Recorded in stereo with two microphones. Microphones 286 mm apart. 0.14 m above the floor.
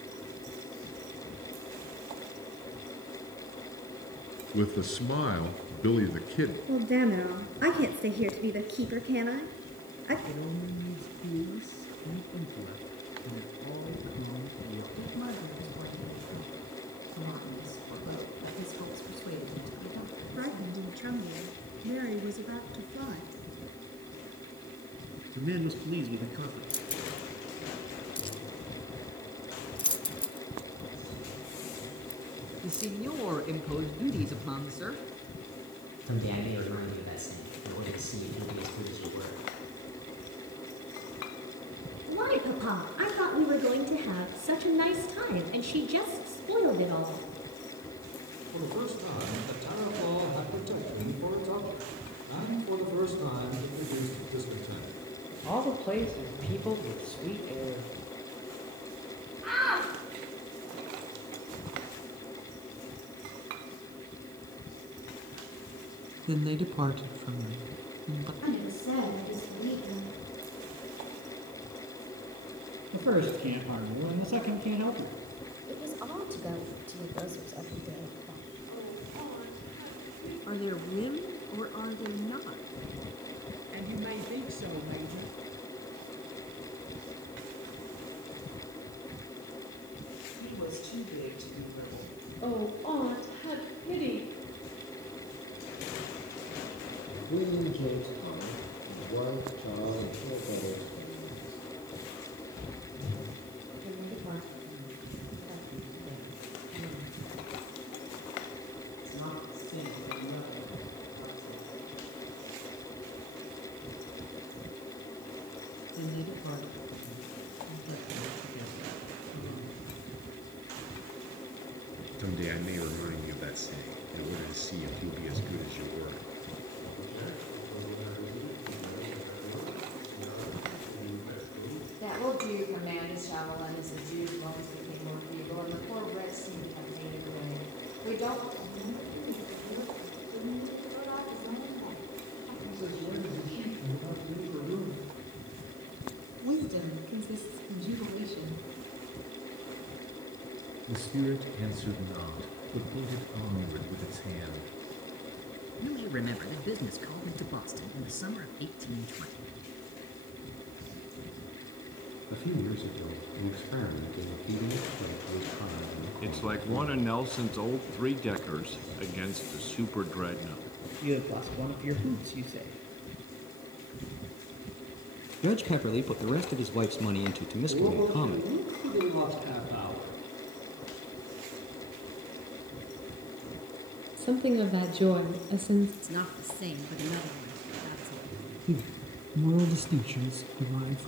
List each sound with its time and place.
4.5 s a man speaking: 50° left (ahead or behind), 1.5 m
6.7 s a woman speaking: 40° right (ahead or behind), 2.5 m
10.3 s a man speaking: 35° left (ahead or behind), 1.9 m
14.9 s a woman speaking: 60° left (ahead or behind), 5 m
20.4 s a woman speaking: 45° right (ahead or behind), 2.5 m
25.4 s a man speaking: 35° right (ahead or behind), 2 m
26.7 s keys jangling: 20° left (ahead or behind), 0.7 m
32.6 s a man speaking: 5° right (ahead or behind), 1.3 m
36.1 s a man speaking: 80° left, 5.5 m
42.1 s a woman speaking: 65° right (ahead or behind), 3 m
48.5 s a man speaking: 65° right (ahead or behind), 5.5 m
55.5 s a man speaking: 5° left (ahead or behind), 4.5 m
59.4 s a shout: centre (ahead or behind), 7 m
66.3 s a woman speaking: 20° right (ahead or behind), 1.4 m
68.4 s a woman speaking: 60° left (ahead or behind), 8.5 m
72.9 s a man speaking: 65° right (ahead or behind), 3.5 m
75.7 s a woman speaking: 5° right (ahead or behind), 5 m
78.7 s a woman speaking: 80° left, 9.5 m
80.5 s a woman speaking: 20° left (ahead or behind), 1.4 m
83.7 s a woman speaking: 45° right (ahead or behind), 3 m
90.4 s a woman speaking: 70° left (ahead or behind), 7 m
92.4 s a woman speaking: 20° left (ahead or behind), 7.5 m
97.3 s a man speaking: 50° left (ahead or behind), 4.5 m
103.8 s a woman speaking: 15° right (ahead or behind), 6.5 m
109.0 s a woman speaking: 70° left (ahead or behind), 4.5 m
116.0 s a woman speaking: 55° left (ahead or behind), 4.5 m
122.2 s a man speaking: 40° right (ahead or behind), 2 m
126.8 s a man speaking: 75° left (ahead or behind), 7 m
132.0 s a woman speaking: 20° left (ahead or behind), 9 m
138.6 s a woman speaking: 55° right (ahead or behind), 8 m
142.6 s a man speaking: 15° right (ahead or behind), 7.5 m
146.4 s a woman speaking: 70° right (ahead or behind), 4.5 m
150.9 s a man speaking: 45° right (ahead or behind), 2.5 m
155.8 s a man speaking: 45° left (ahead or behind), 1.4 m
162.3 s a man speaking: 75° left (ahead or behind), 4.5 m
166.2 s a man speaking: 5° left (ahead or behind), 1.1 m
171.0 s a man speaking: 25° right (ahead or behind), 2.5 m
175.4 s a man speaking: 20° left (ahead or behind), 1.1 m
177.7 s a man speaking: 60° right (ahead or behind), 3.5 m
184.2 s a woman speaking: 20° right (ahead or behind), 2.5 m
186.0 s a woman speaking: 30° right (ahead or behind), 1.4 m
188.7 s a man speaking: 20° right (ahead or behind), 1.2 m